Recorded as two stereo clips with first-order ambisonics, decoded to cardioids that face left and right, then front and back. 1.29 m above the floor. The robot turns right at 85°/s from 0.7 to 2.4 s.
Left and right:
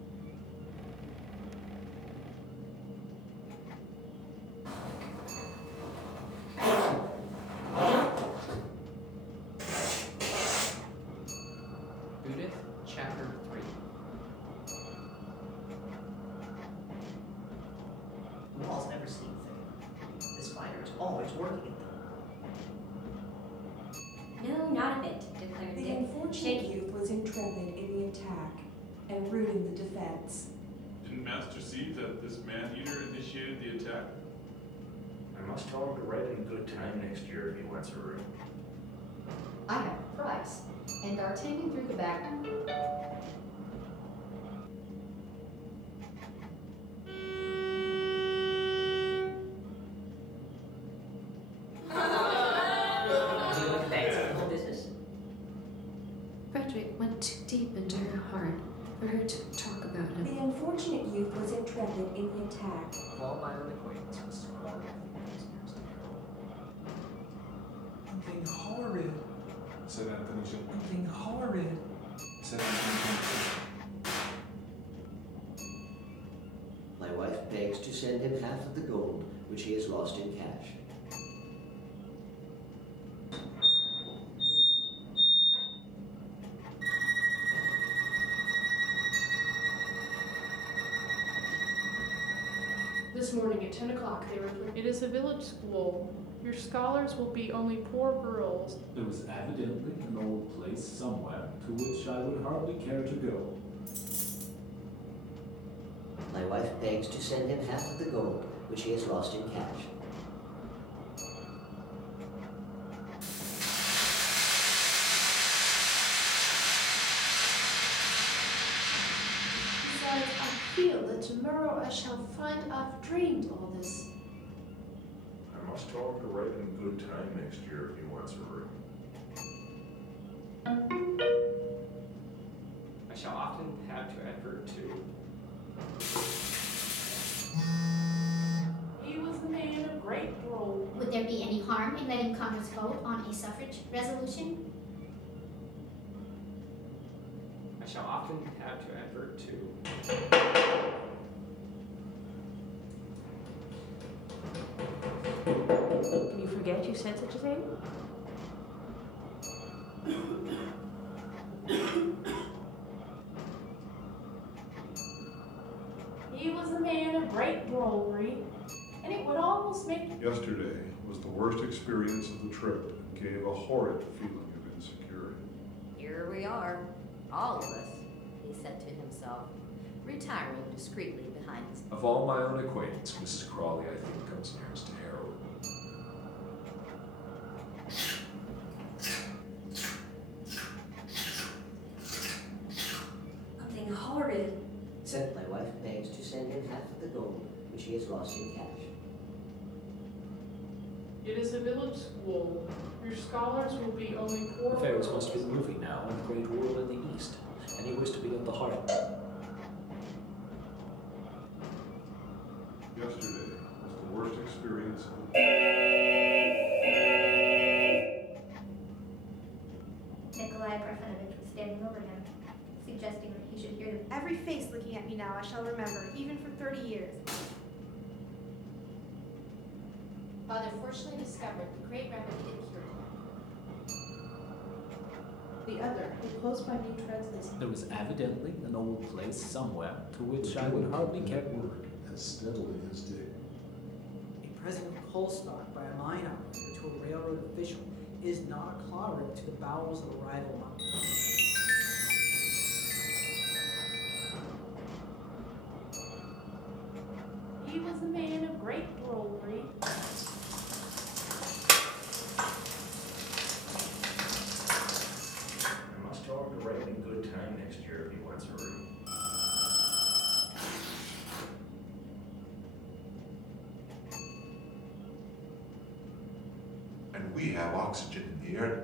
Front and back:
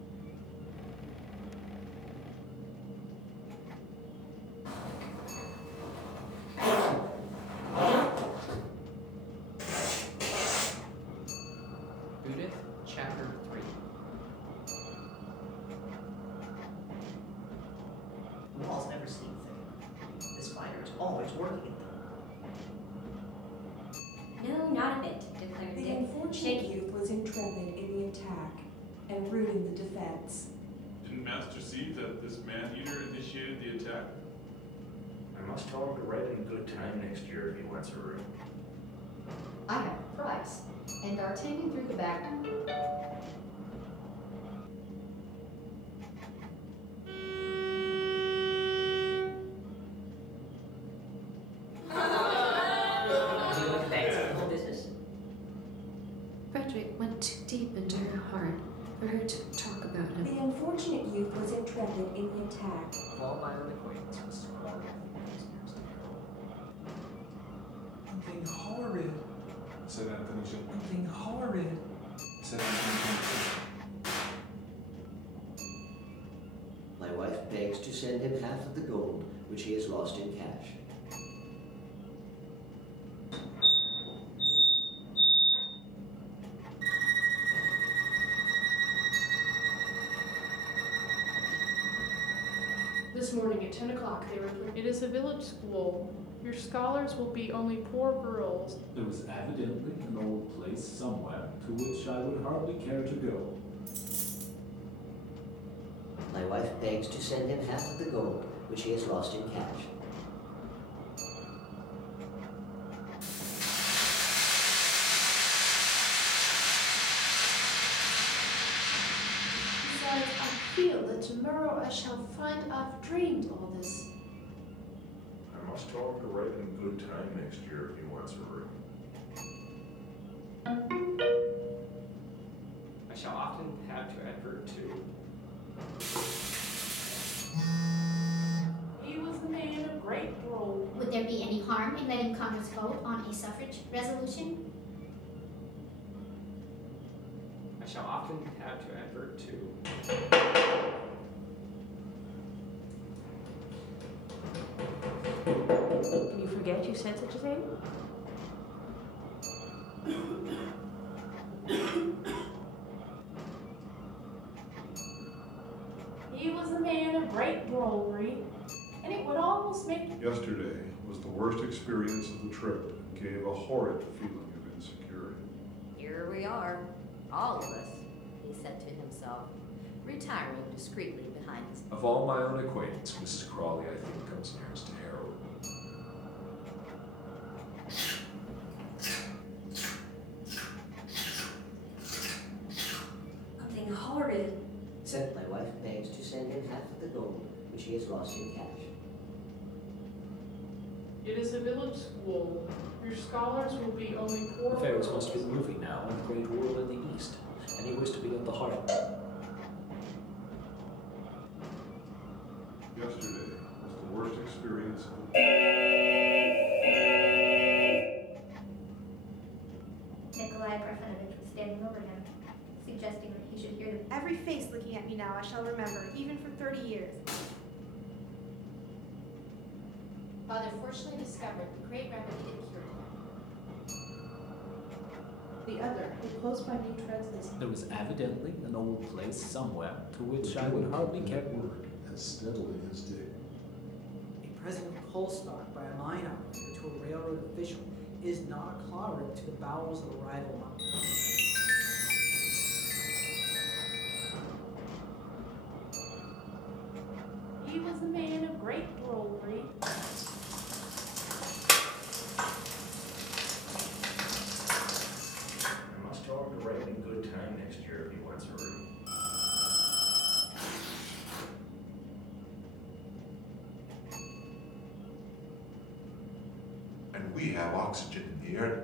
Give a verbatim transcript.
Judith, Chapter three. The walls never seem thick. The spider is always working at them. No, not a bit, declared Dick. The unfortunate youth was intrepid in the attack and rude in the defense. Didn't Master see that this man-eater initiated the attack? I must tell him to write in good time next year if he wants a room. I have a price. And D'Artagnan through the back door. Frederick went too deep into her heart for her to talk about him. The unfortunate youth was intrepid in the attack. Of all my own acquaintance, Mister Horrid, something horrid. Said Anthony Ship. Something horrid. Said Anthony Ship. My wife begs to send him half of the gold, which he has lost in cash. This morning at ten o'clock they were through. It is a village school. Your scholars will be only poor girls. There was evidently an old place somewhere to which I would hardly care to go. My wife begs to send him half of the gold, which he has lost in cash. Besides, I feel that tomorrow I shall find I've dreamed all this. I must tell him to write in good time next year if he wants a room. I shall often have to advert to. He was a man of great role. Would there be any harm in letting Congress vote on a suffrage resolution? I shall often have to advert to. Can you forget you said such a thing? He was a man of great drollery, and it would almost make... Yesterday was the worst experience of the trip and gave a horrid feeling of insecurity. Here we are, all of us, he said to himself, retiring discreetly behind his... Of all my own acquaintance, Missus Crawley, I think, comes nearest to heroin. Something horrid. Said my wife begs to send him half of the gold, which he has lost in cash. It is a village school. Your scholars will be only poor. Affairs must be moving now in the great world in the East, and he was to be at the heart of it. Yesterday was the worst experience of the... Nikolai Parfenovich was standing over him, suggesting that he should hear them. Every face looking at me now I shall remember, even for thirty years. Father fortunately discovered the great remedy that cured him. The other, who close by me treads this. There was evidently an old place somewhere to which I would hardly care word as steadily as Dick. A present of coal stock by a mine operator to a railroad official is not a clobber to the bowels of a rival mountain. He was a man of great drollery. I must tell him to write in good time next year if he wants a room. And we have oxygen in the air.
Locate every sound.
4.7 s a zipper: 5° right, 1.3 m
9.6 s writing: 30° right, 1.3 m
12.2 s a man speaking: 165° right, 0.8 m
18.5 s a man speaking: straight ahead, 1.6 m
24.4 s a woman speaking: 10° right, 1.3 m
25.7 s a woman speaking: 20° right, 1.6 m
31.0 s a man speaking: 5° right, 1.6 m
35.3 s a man speaking: straight ahead, 2 m
39.7 s a woman speaking: 30° right, 1.4 m
42.2 s a ringtone: 10° right, 1.9 m
47.1 s a violin: 160° right, 0.5 m
51.8 s laughter: 30° left, 1.2 m
53.5 s a man speaking: 10° left, 2 m
56.5 s a woman speaking: 160° left, 0.7 m
60.2 s a woman speaking: 20° right, 2 m
63.1 s a man speaking: 5° left, 0.5 m
68.1 s a man speaking: 50° left, 1.0 m
70.7 s a man speaking: 60° right, 1.0 m
72.6 s a gunshot: 35° left, 0.9 m
77.0 s a man speaking: 115° right, 0.7 m
83.3 s a fire alarm: straight ahead, 1.7 m
86.8 s a violin: 155° right, 0.6 m
93.1 s a woman speaking: 20° left, 1.9 m
94.8 s a woman speaking: 50° right, 0.5 m
98.9 s a man speaking: 40° right, 1.3 m
103.9 s a dropped coin: 165° right, 1.1 m
106.3 s a man speaking: 30° right, 1.0 m
113.2 s keys jangling: straight ahead, 1.7 m
119.8 s a woman speaking: 20° right, 1.1 m
125.5 s a man speaking: 15° right, 1.4 m
130.7 s a ringtone: 130° right, 1.4 m
133.1 s a man speaking: 25° right, 1.2 m
136.0 s frying: 95° left, 0.5 m
137.5 s a phone buzzing: 40° left, 1.3 m
139.0 s a woman speaking: 20° left, 1.7 m
140.9 s a woman speaking: 25° left, 1.6 m
147.8 s a man speaking: 85° right, 0.7 m
149.8 s hammering: 40° left, 0.6 m
156.3 s a woman speaking: 40° left, 0.6 m
160.0 s a cough: 120° right, 0.6 m
166.3 s a woman speaking: 140° left, 1.1 m
170.2 s a man speaking: 95° left, 0.8 m
176.0 s a woman speaking: 20° left, 0.6 m
181.9 s a man speaking: 40° left, 0.6 m
187.9 s chewing: 10° left, 1.8 m
193.6 s a man speaking: straight ahead, 2.0 m
195.3 s a man speaking: 20° right, 2 m
201.2 s a woman speaking: 10° left, 2 m
204.7 s a man speaking: 50° right, 0.8 m
208.9 s a cowbell: 10° right, 2 m
212.9 s a man speaking: 60° left, 1.0 m
215.3 s an alarm: 10° right, 0.7 m
220.3 s a woman speaking: straight ahead, 1.6 m
224.1 s a woman speaking: 175° right, 0.5 m
227.3 s a gunshot: 10° left, 0.6 m
230.5 s a woman speaking: 15° right, 2.0 m
235.7 s a woman speaking: 130° left, 0.8 m
237.6 s a man speaking: 35° left, 0.5 m
240.4 s a man speaking: 45° left, 1.1 m
244.4 s a man speaking: 95° left, 0.6 m
250.8 s a chime: 40° left, 0.6 m
257.6 s a woman speaking: 165° right, 0.6 m
259.8 s frying: 75° right, 1.0 m
265.9 s a man speaking: 15° right, 1.7 m
269.1 s a phone ringing: 25° left, 1.5 m
270.5 s tearing paper: 10° right, 1.2 m
277.1 s a man speaking: 20° right, 1.0 m